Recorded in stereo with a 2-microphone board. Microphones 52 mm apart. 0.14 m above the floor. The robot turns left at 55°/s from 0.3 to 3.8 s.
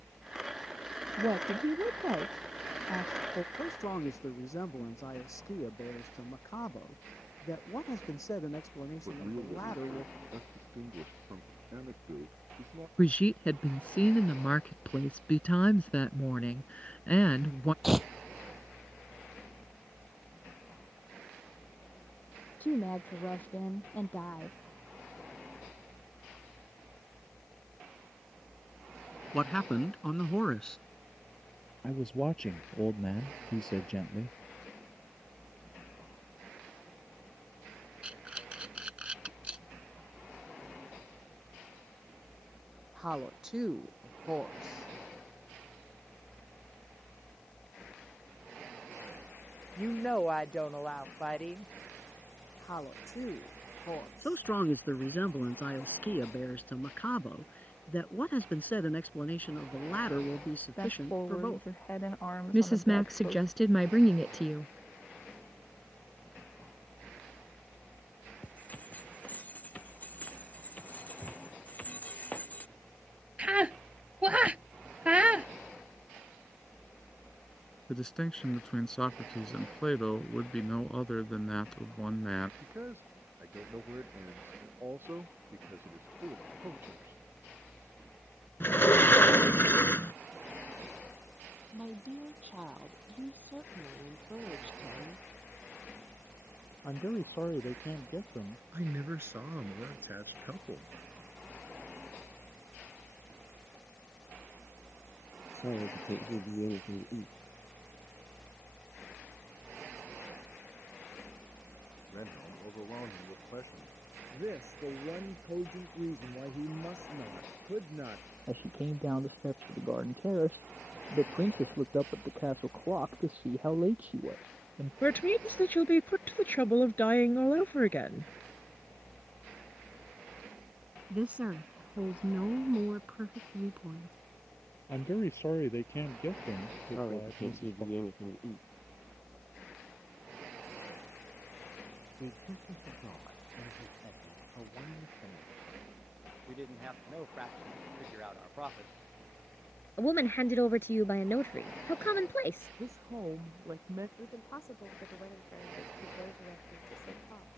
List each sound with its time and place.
1.2 s a woman speaking: 65° right (ahead or behind); by 3.4 s 20° left (ahead or behind)
3.5 s a man speaking: 80° left; by 10.1 s 75° left (ahead or behind)
9.1 s a man speaking: 60° right (ahead or behind)
13.0 s a woman speaking: 25° left (ahead or behind)
17.8 s tearing paper: 5° right (ahead or behind)
22.6 s a woman speaking: 35° left (ahead or behind)
29.3 s a man speaking: 15° left (ahead or behind)
31.8 s a man speaking: 15° left (ahead or behind)
38.0 s breathing: 20° right (ahead or behind)
43.0 s a woman speaking: 15° right (ahead or behind)
49.8 s a woman speaking: 20° left (ahead or behind)
52.6 s a woman speaking: 75° left (ahead or behind)
54.2 s a man speaking: 30° left (ahead or behind)
60.8 s a woman speaking: 35° left (ahead or behind)
62.5 s a woman speaking: 5° left (ahead or behind)
68.4 s a bell: 30° left (ahead or behind)
73.4 s a scream: 25° right (ahead or behind)
77.9 s a man speaking: 15° left (ahead or behind)
82.6 s a man speaking: 45° right (ahead or behind)
88.6 s a sliding door: 45° left (ahead or behind)
91.7 s a woman speaking: 25° right (ahead or behind)
96.8 s a man speaking: 40° left (ahead or behind)
98.7 s a man speaking: 45° right (ahead or behind)
105.5 s a man speaking: 55° left (ahead or behind)
112.1 s a man speaking: 70° left (ahead or behind)
114.3 s a woman speaking: 55° right (ahead or behind)
118.5 s a man speaking: 30° right (ahead or behind)
125.0 s a woman speaking: 35° left (ahead or behind)
131.1 s a woman speaking: 25° right (ahead or behind)
134.9 s a man speaking: 55° left (ahead or behind)
136.9 s a man speaking: 35° left (ahead or behind)
142.2 s a man speaking: 40° left (ahead or behind)
146.5 s a man speaking: 15° right (ahead or behind)
150.0 s a woman speaking: 45° left (ahead or behind)
152.8 s a woman speaking: 65° right (ahead or behind)
154.2 s a woman speaking: 55° left (ahead or behind)